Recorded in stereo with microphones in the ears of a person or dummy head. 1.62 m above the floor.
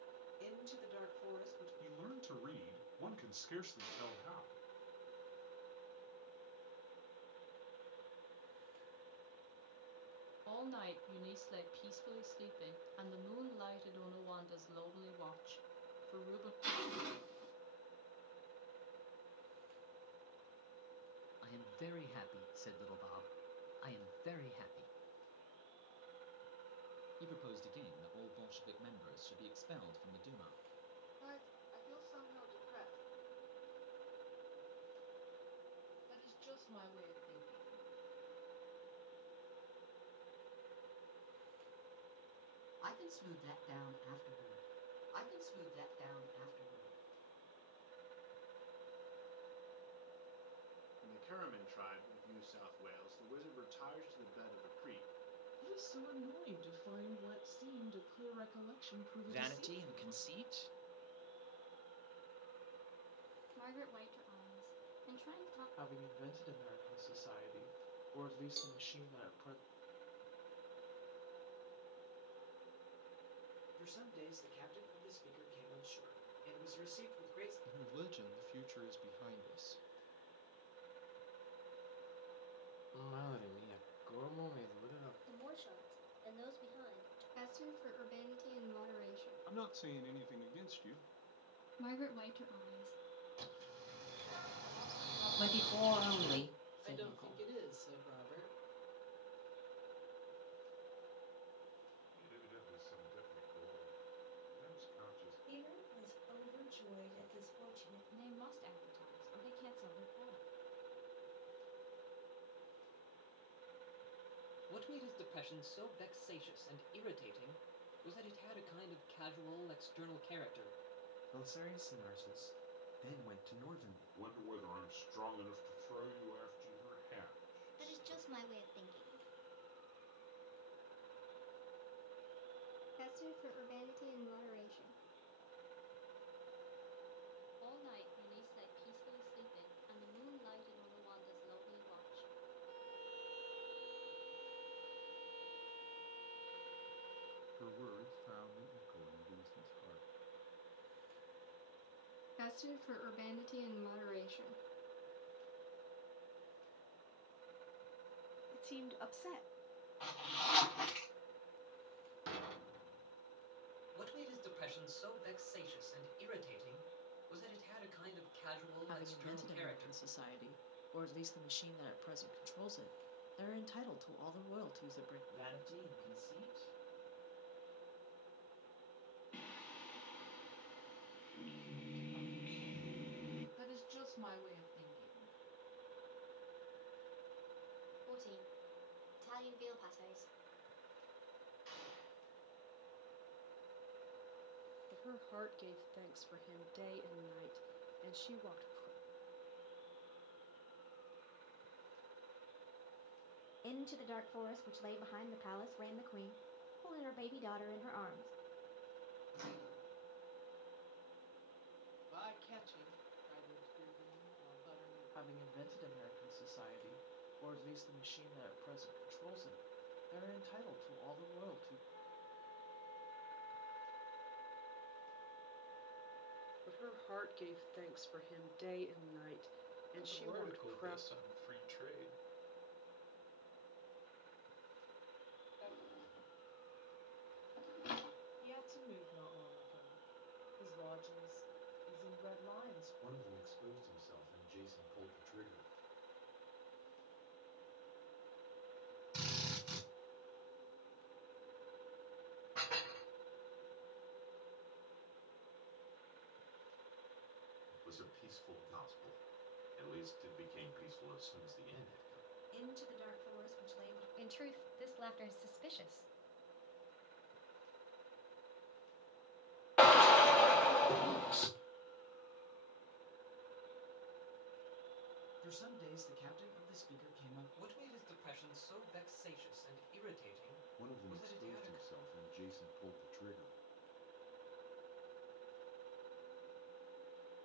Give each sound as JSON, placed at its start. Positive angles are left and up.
{"t": 0.4, "sound": "a woman speaking", "side_deg": -75, "distance_m": 2.0}
{"t": 1.8, "sound": "a man speaking", "side_deg": -80, "distance_m": 1.7}
{"t": 3.8, "sound": "a gunshot", "side_deg": -60, "distance_m": 1.1}
{"t": 10.5, "sound": "a woman speaking", "side_deg": -85, "distance_m": 1.1}
{"t": 16.6, "sound": "a zipper", "side_deg": -65, "distance_m": 2.5}
{"t": 21.4, "sound": "a man speaking", "side_deg": 60, "distance_m": 0.6}
{"t": 27.2, "sound": "a man speaking", "side_deg": -75, "distance_m": 0.6}
{"t": 31.2, "sound": "a woman speaking", "side_deg": 0, "distance_m": 2.0}
{"t": 36.1, "sound": "a woman speaking", "side_deg": -30, "distance_m": 1.5}
{"t": 42.8, "sound": "a woman speaking", "side_deg": -65, "distance_m": 3.0}
{"t": 45.1, "sound": "a woman speaking", "side_deg": -60, "distance_m": 2.5}
{"t": 51.0, "sound": "a man speaking", "side_deg": -70, "distance_m": 1.7}
{"t": 55.6, "sound": "a woman speaking", "side_deg": -70, "distance_m": 1.5}
{"t": 59.3, "sound": "a man speaking", "side_deg": -50, "distance_m": 0.7}
{"t": 63.6, "sound": "a woman speaking", "side_deg": -15, "distance_m": 0.8}
{"t": 65.8, "sound": "a woman speaking", "side_deg": 10, "distance_m": 1.5}
{"t": 68.6, "sound": "a cowbell", "side_deg": -25, "distance_m": 0.9}
{"t": 73.8, "sound": "a man speaking", "side_deg": -50, "distance_m": 2.5}
{"t": 77.7, "sound": "a man speaking", "side_deg": -80, "distance_m": 0.7}
{"t": 82.9, "sound": "a cough", "side_deg": 70, "distance_m": 0.6}
{"t": 85.3, "sound": "a woman speaking", "side_deg": -25, "distance_m": 1.1}
{"t": 87.3, "sound": "a woman speaking", "side_deg": -80, "distance_m": 1.4}
{"t": 89.5, "sound": "a man speaking", "side_deg": 70, "distance_m": 0.8}
{"t": 91.8, "sound": "a woman speaking", "side_deg": 25, "distance_m": 0.7}
{"t": 93.4, "sound": "a bird", "side_deg": -60, "distance_m": 2.0}
{"t": 95.4, "sound": "a woman speaking", "side_deg": 30, "distance_m": 0.9}
{"t": 96.8, "sound": "a woman speaking", "side_deg": -60, "distance_m": 2.5}
{"t": 102.1, "sound": "a man speaking", "side_deg": -50, "distance_m": 2.5}
{"t": 105.5, "sound": "a woman speaking", "side_deg": -35, "distance_m": 2.0}
{"t": 108.1, "sound": "a woman speaking", "side_deg": -65, "distance_m": 1.2}
{"t": 114.7, "sound": "a man speaking", "side_deg": 35, "distance_m": 0.9}
{"t": 121.3, "sound": "a man speaking", "side_deg": 25, "distance_m": 0.9}
{"t": 124.2, "sound": "a man speaking", "side_deg": -15, "distance_m": 0.7}
{"t": 127.8, "sound": "a woman speaking", "side_deg": -55, "distance_m": 0.8}
{"t": 133.0, "sound": "a woman speaking", "side_deg": 45, "distance_m": 0.6}
{"t": 137.6, "sound": "a woman speaking", "side_deg": 55, "distance_m": 1.1}
{"t": 142.7, "sound": "a violin", "side_deg": -40, "distance_m": 0.9}
{"t": 147.6, "sound": "a man speaking", "side_deg": -60, "distance_m": 0.5}
{"t": 152.4, "sound": "a woman speaking", "side_deg": 70, "distance_m": 1.1}
{"t": 158.5, "sound": "a woman speaking", "side_deg": 5, "distance_m": 0.8}
{"t": 160.0, "sound": "a zipper", "side_deg": 5, "distance_m": 1.9}
{"t": 162.3, "sound": "dishes clattering", "side_deg": -65, "distance_m": 1.4}
{"t": 163.9, "sound": "a man speaking", "side_deg": -60, "distance_m": 3.0}
{"t": 168.9, "sound": "a woman speaking", "side_deg": 70, "distance_m": 0.8}
{"t": 175.3, "sound": "a man speaking", "side_deg": -20, "distance_m": 1.4}
{"t": 179.3, "sound": "singing", "side_deg": 10, "distance_m": 0.8}
{"t": 183.6, "sound": "a woman speaking", "side_deg": -30, "distance_m": 2.5}
{"t": 188.1, "sound": "a woman speaking", "side_deg": -80, "distance_m": 2.0}
{"t": 191.7, "sound": "a gunshot", "side_deg": -60, "distance_m": 3.0}
{"t": 194.9, "sound": "a woman speaking", "side_deg": -25, "distance_m": 0.7}
{"t": 203.6, "sound": "a woman speaking", "side_deg": 20, "distance_m": 0.8}
{"t": 209.3, "sound": "a microwave", "side_deg": -45, "distance_m": 1.1}
{"t": 212.1, "sound": "a woman speaking", "side_deg": -55, "distance_m": 1.8}
{"t": 215.2, "sound": "a woman speaking", "side_deg": 15, "distance_m": 1.2}
{"t": 221.9, "sound": "a flute", "side_deg": 30, "distance_m": 1.1}
{"t": 226.7, "sound": "a woman speaking", "side_deg": -5, "distance_m": 0.9}
{"t": 230.0, "sound": "a man speaking", "side_deg": -50, "distance_m": 2.0}
{"t": 235.6, "sound": "a drawer", "side_deg": 50, "distance_m": 1.5}
{"t": 238.4, "sound": "a woman speaking", "side_deg": 40, "distance_m": 1.3}
{"t": 243.0, "sound": "a man speaking", "side_deg": -65, "distance_m": 2.5}
{"t": 249.1, "sound": "a drill", "side_deg": -55, "distance_m": 3.0}
{"t": 252.6, "sound": "dishes clattering", "side_deg": -40, "distance_m": 2.0}
{"t": 257.7, "sound": "a man speaking", "side_deg": -70, "distance_m": 3.0}
{"t": 262.5, "sound": "a woman speaking", "side_deg": -70, "distance_m": 2.5}
{"t": 264.2, "sound": "a woman speaking", "side_deg": -5, "distance_m": 1.1}
{"t": 269.8, "sound": "a drill", "side_deg": 10, "distance_m": 0.8}
{"t": 275.4, "sound": "a man speaking", "side_deg": -65, "distance_m": 3.0}
{"t": 277.6, "sound": "a man speaking", "side_deg": -45, "distance_m": 2.5}
{"t": 280.8, "sound": "a man speaking", "side_deg": 45, "distance_m": 0.9}